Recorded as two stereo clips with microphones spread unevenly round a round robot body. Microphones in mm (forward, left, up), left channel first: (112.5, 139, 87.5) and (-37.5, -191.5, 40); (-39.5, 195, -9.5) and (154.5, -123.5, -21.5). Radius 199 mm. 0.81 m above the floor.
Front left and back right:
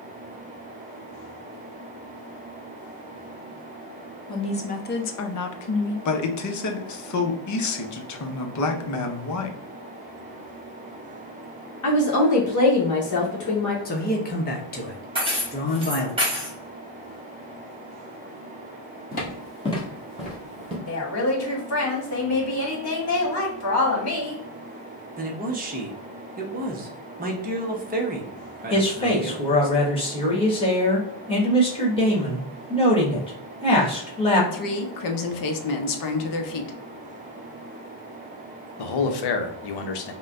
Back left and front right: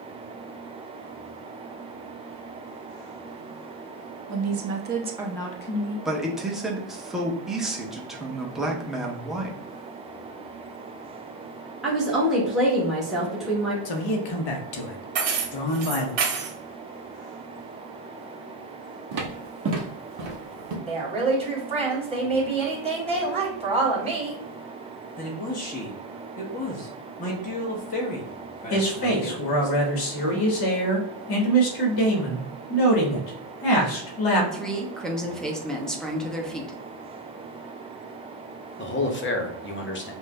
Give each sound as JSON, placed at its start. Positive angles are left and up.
{"t": 4.3, "sound": "a woman speaking", "azimuth_deg": -15, "distance_m": 1.2}
{"t": 6.0, "sound": "a man speaking", "azimuth_deg": 30, "distance_m": 0.8}
{"t": 11.8, "sound": "a woman speaking", "azimuth_deg": 30, "distance_m": 1.1}
{"t": 13.8, "sound": "a man speaking", "azimuth_deg": 135, "distance_m": 0.7}
{"t": 15.2, "sound": "keys jangling", "azimuth_deg": -40, "distance_m": 1.3}
{"t": 19.1, "sound": "footsteps", "azimuth_deg": 5, "distance_m": 1.8}
{"t": 20.9, "sound": "a woman speaking", "azimuth_deg": 15, "distance_m": 1.8}
{"t": 25.2, "sound": "a man speaking", "azimuth_deg": -170, "distance_m": 0.9}
{"t": 28.7, "sound": "a man speaking", "azimuth_deg": 145, "distance_m": 1.4}
{"t": 34.5, "sound": "a woman speaking", "azimuth_deg": 30, "distance_m": 0.8}
{"t": 38.8, "sound": "a man speaking", "azimuth_deg": 65, "distance_m": 0.8}